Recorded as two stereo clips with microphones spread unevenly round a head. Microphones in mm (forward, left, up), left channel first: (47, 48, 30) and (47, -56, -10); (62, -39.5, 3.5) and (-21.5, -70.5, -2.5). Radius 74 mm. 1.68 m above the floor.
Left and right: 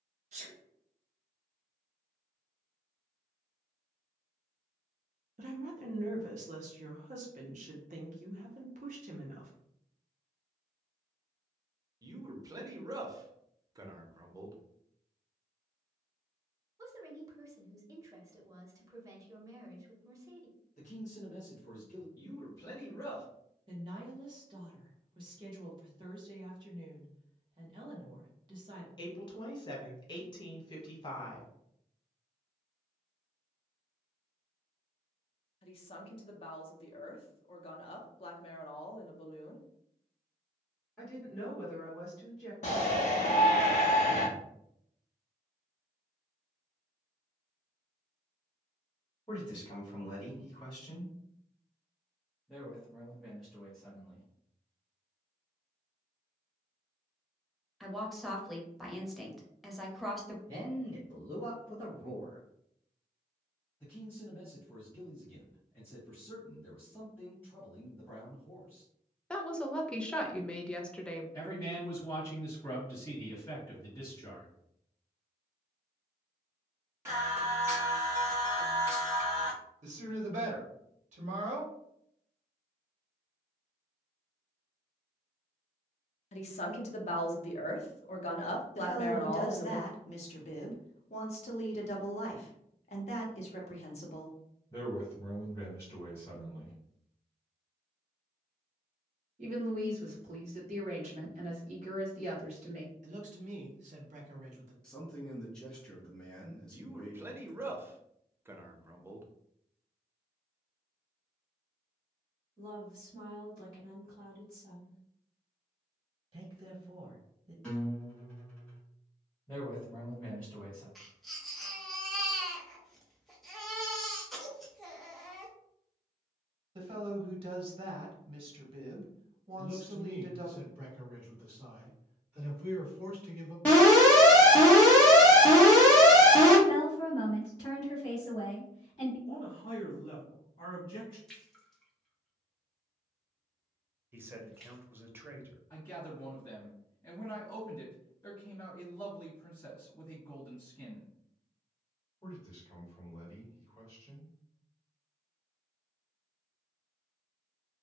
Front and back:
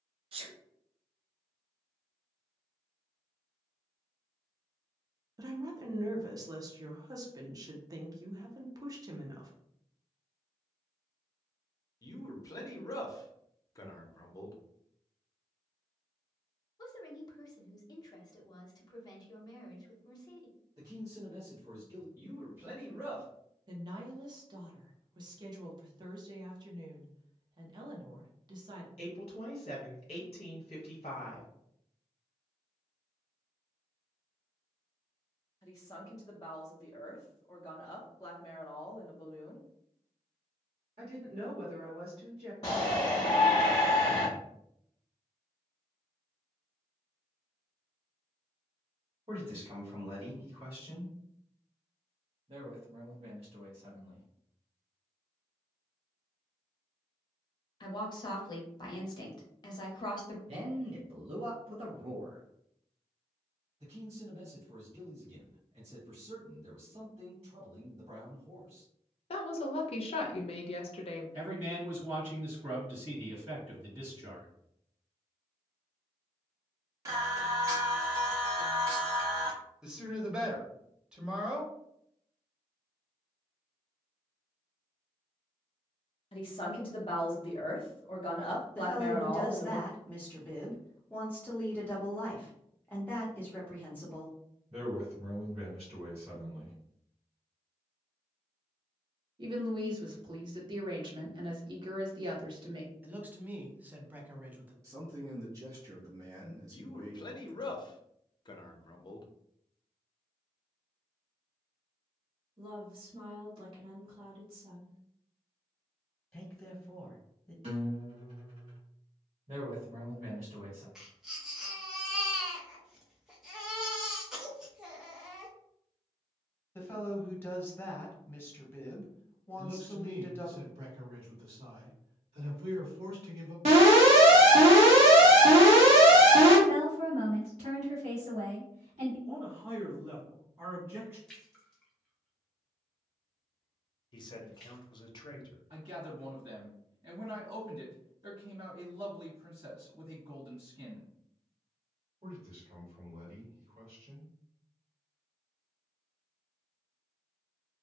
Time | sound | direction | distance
0.3 | a sneeze | 145° right | 0.6 m
5.4 | a woman speaking | 125° right | 0.6 m
12.0 | a man speaking | 25° right | 0.6 m
16.8 | a woman speaking | 25° right | 0.7 m
20.8 | a man speaking | 135° left | 1.0 m
22.2 | a man speaking | 130° left | 1.0 m
23.7 | a woman speaking | 160° right | 0.7 m
29.0 | a woman speaking | 60° left | 1.1 m
35.6 | a woman speaking | 85° left | 0.6 m
41.0 | a woman speaking | 170° left | 1.1 m
42.6 | a shout | 85° left | 0.6 m
49.3 | a man speaking | 150° left | 1.2 m
52.5 | a man speaking | 170° left | 0.9 m
57.8 | a woman speaking | 20° left | 0.7 m
60.5 | a man speaking | 165° right | 0.6 m
63.8 | a man speaking | 155° left | 1.4 m
69.3 | a woman speaking | 15° left | 0.5 m
71.3 | a man speaking | 150° left | 1.5 m
77.0 | singing | straight behind | 0.6 m
79.8 | a woman speaking | 75° right | 0.7 m
86.3 | a woman speaking | 80° left | 0.6 m
88.8 | a woman speaking | 100° left | 0.7 m
94.7 | a man speaking | 155° left | 1.4 m
99.4 | a woman speaking | 145° right | 0.8 m
103.0 | a man speaking | 85° right | 0.8 m
104.8 | a man speaking | 150° left | 0.8 m
106.7 | a man speaking | 20° right | 0.6 m
112.6 | a woman speaking | 160° right | 1.3 m
116.3 | a man speaking | 45° right | 1.0 m
117.6 | a guitar | 160° left | 0.9 m
119.5 | a man speaking | 160° left | 1.3 m
121.0 | a baby crying | 115° left | 0.5 m
126.8 | a woman speaking | 45° right | 1.0 m
129.6 | a man speaking | 175° right | 1.0 m
133.7 | an alarm | 165° left | 1.0 m
136.7 | a woman speaking | 155° left | 1.4 m
139.3 | a man speaking | 125° left | 1.1 m
141.3 | a splash | 90° left | 0.5 m
144.1 | a man speaking | 15° right | 0.6 m
145.7 | a man speaking | 150° left | 1.5 m
152.2 | a man speaking | 155° left | 1.2 m